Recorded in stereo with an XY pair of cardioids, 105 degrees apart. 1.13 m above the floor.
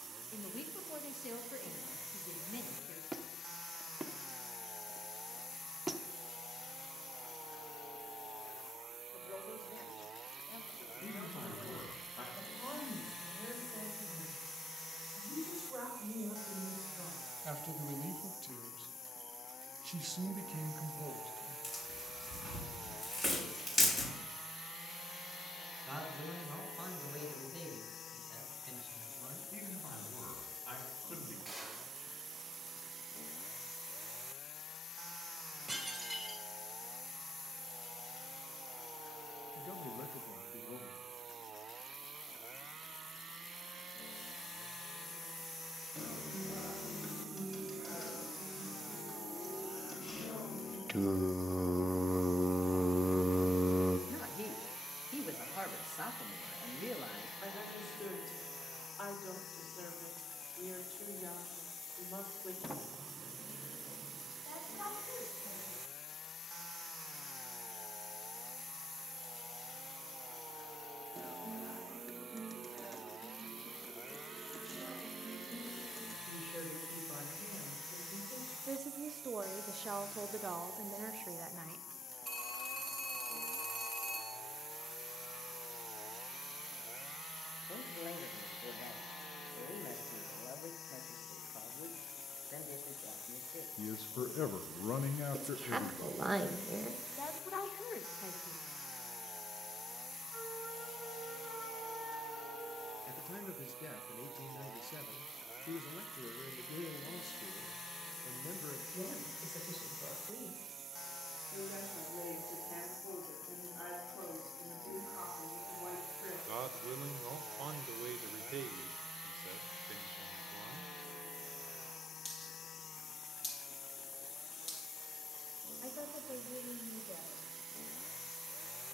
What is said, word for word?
In the week before they sailed for England, he did many curious things. You just wrapped me up in this stuff. After the relief of tears, she soon became composed. Got it, Julian. I'll find the way to the baby, he said, finishing his lunch. Even if I were, I couldn't be. The governor recognized the woman. Not he. He was a Harvard sophomore and realized... I understood. I don't deserve it. We are too young. We must wait. That's not true. This is the story the shell told the dolls in the nursery that night. Don't blame me for that. So we must do a lovely country state called Wheat. Some districts like Mississippi. He is forever running after everything. Line here. That's what I heard, Peggy. At the time of his death in eighteen ninety-seven, he was a lecturer in the Yale Law School and member of Jen is sufficient for a queen. Children have raised a tan soldier in his eyes closed in a blue coffin with a white trim. God willing, I'll find a way to repay you, he said, finishing his line. I thought that they really knew better.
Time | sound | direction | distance
0.3 | a woman speaking | 35° left | 1.5 m
3.1 | a squeak | 15° right | 0.9 m
9.1 | a woman speaking | 60° left | 2.5 m
11.0 | a man speaking | 50° left | 1.9 m
12.3 | a woman speaking | 10° left | 5 m
17.4 | a man speaking | 30° right | 1.2 m
21.6 | tearing paper | 30° left | 6.5 m
25.9 | a man speaking | 5° right | 4 m
29.5 | a man speaking | 40° left | 5.5 m
31.4 | a gunshot | 5° right | 5.5 m
35.7 | dishes clattering | 10° right | 2.5 m
39.5 | a man speaking | 60° left | 1.1 m
46.0 | a guitar | 20° left | 4 m
50.9 | singing | 10° right | 0.5 m
54.1 | a woman speaking | 25° left | 1.5 m
57.4 | a woman speaking | 30° left | 4 m
62.6 | a sliding door | 5° left | 1.1 m
64.5 | a woman speaking | 55° left | 5.5 m
71.2 | a guitar | 20° right | 0.7 m
76.3 | a woman speaking | 40° left | 4.5 m
78.7 | a woman speaking | 40° right | 0.7 m
82.3 | a phone ringing | 15° left | 3 m
87.7 | a man speaking | 65° left | 1.1 m
93.8 | a man speaking | 60° left | 0.5 m
95.3 | a woman speaking | 20° right | 1.1 m
97.2 | a woman speaking | 40° left | 1.2 m
100.3 | a flute | 35° left | 6.5 m
103.1 | a man speaking | 35° left | 0.7 m
108.9 | a woman speaking | 5° right | 4.5 m
111.5 | a woman speaking | 30° left | 2.5 m
116.5 | a man speaking | 70° right | 0.6 m
122.2 | a dropped coin | 30° left | 4 m
125.8 | a woman speaking | 55° left | 2 m